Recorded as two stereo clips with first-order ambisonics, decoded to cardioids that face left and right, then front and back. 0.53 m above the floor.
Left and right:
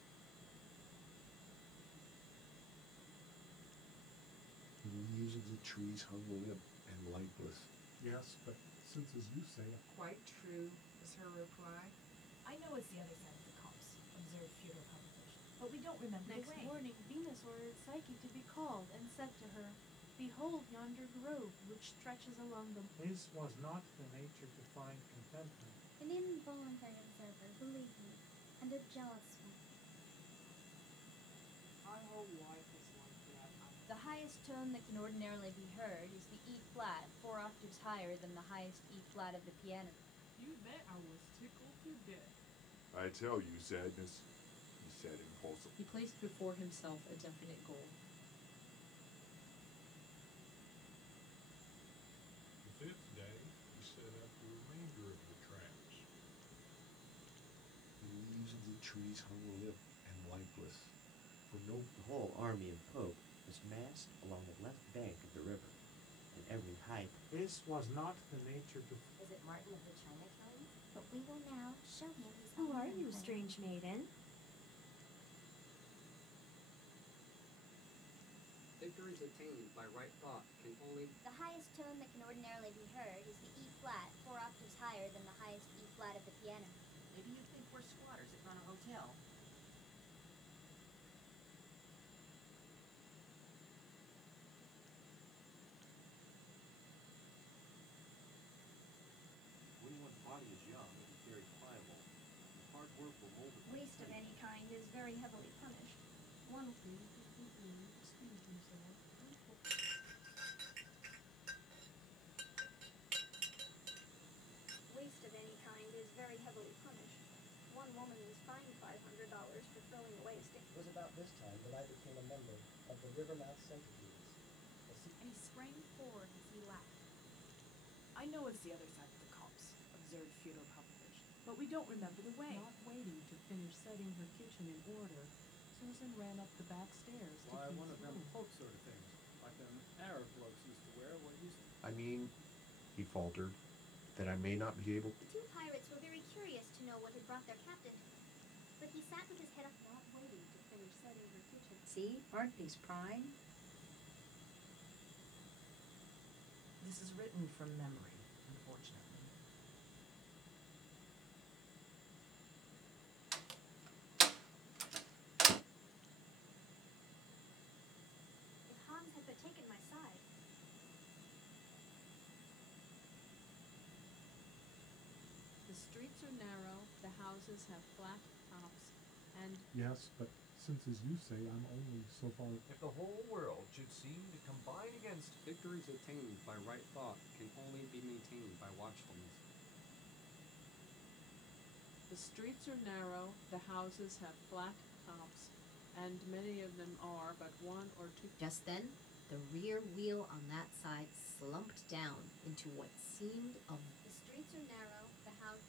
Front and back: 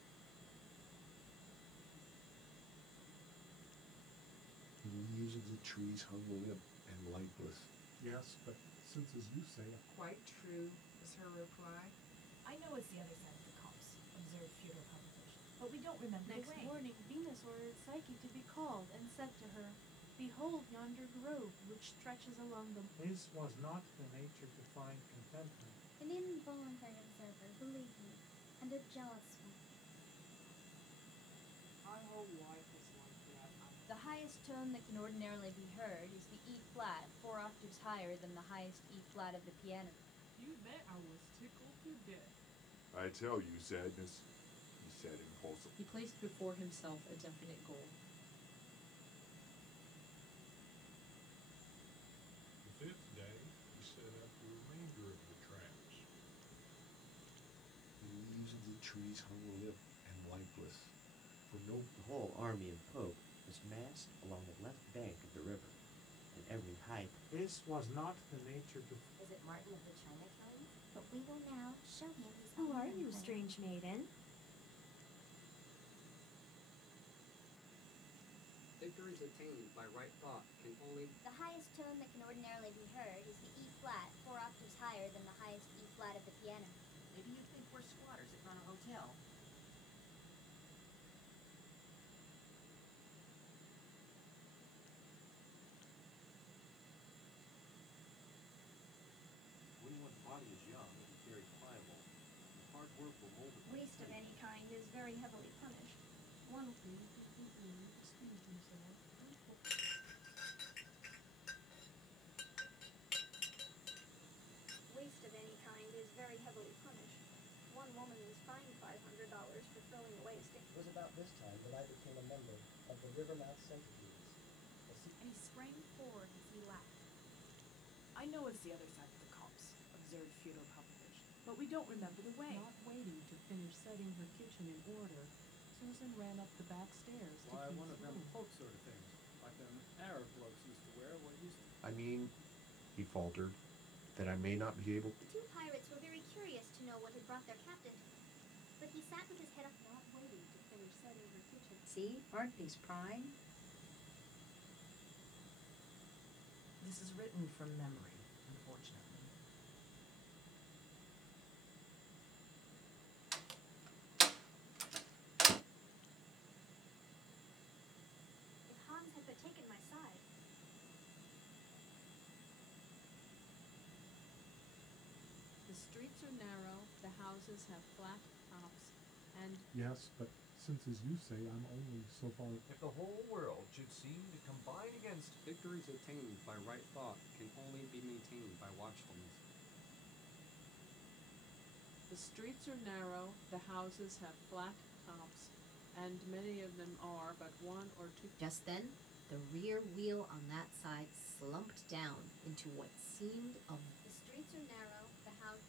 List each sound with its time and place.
4.8 s a man speaking: 170° right, 2 m; by 7.7 s 80° left, 1.6 m
8.0 s a man speaking: 135° left, 2 m
9.9 s a woman speaking: 50° right, 2 m
12.4 s a woman speaking: 170° right, 1.9 m
16.3 s a woman speaking: 145° left, 0.7 m
23.0 s a man speaking: 10° right, 1.0 m
26.0 s a woman speaking: 55° right, 1.0 m
31.8 s a woman speaking: 150° right, 1.6 m
33.9 s a woman speaking: 30° left, 0.8 m
40.4 s a woman speaking: 130° left, 2 m
42.9 s a man speaking: 55° left, 0.9 m
45.8 s a woman speaking: 90° left, 1.0 m
52.6 s a man speaking: 130° left, 2 m
58.0 s a man speaking: 20° left, 1.7 m
62.0 s a man speaking: 110° right, 0.8 m
67.3 s a man speaking: 55° left, 1.2 m
69.2 s a woman speaking: 125° left, 1.8 m
70.9 s a woman speaking: 150° left, 0.6 m
72.6 s a woman speaking: 15° left, 0.9 m
78.8 s a man speaking: 15° left, 1.6 m
81.2 s a woman speaking: 20° right, 0.7 m
87.1 s a man speaking: 65° right, 1.8 m
99.8 s a man speaking: 55° right, 1.0 m
103.7 s a woman speaking: 130° right, 1.2 m
106.8 s a woman speaking: 155° left, 1.8 m
109.6 s a clink: 50° right, 1.3 m
114.9 s a woman speaking: 125° left, 1.3 m
120.7 s a man speaking: 10° left, 1.7 m
125.2 s a woman speaking: 170° left, 0.7 m
128.2 s a woman speaking: 25° left, 1.0 m
132.5 s a woman speaking: 155° left, 0.7 m
137.4 s a man speaking: 35° left, 0.9 m
141.8 s a man speaking: 165° left, 0.6 m
145.2 s a woman speaking: 135° left, 1.4 m
149.8 s a woman speaking: 160° right, 1.1 m
151.9 s a woman speaking: 60° right, 1.2 m
156.8 s a woman speaking: 95° right, 1.3 m
163.3 s a door slam: 130° right, 0.6 m
168.7 s a woman speaking: 145° left, 2 m
175.7 s a woman speaking: 35° left, 0.7 m
179.7 s a man speaking: 120° right, 1.1 m
182.7 s a man speaking: 40° left, 1.3 m
185.4 s a man speaking: 60° left, 0.6 m
192.1 s a woman speaking: 105° left, 0.9 m
198.4 s a woman speaking: 125° left, 2 m
204.0 s a woman speaking: 5° left, 2.0 m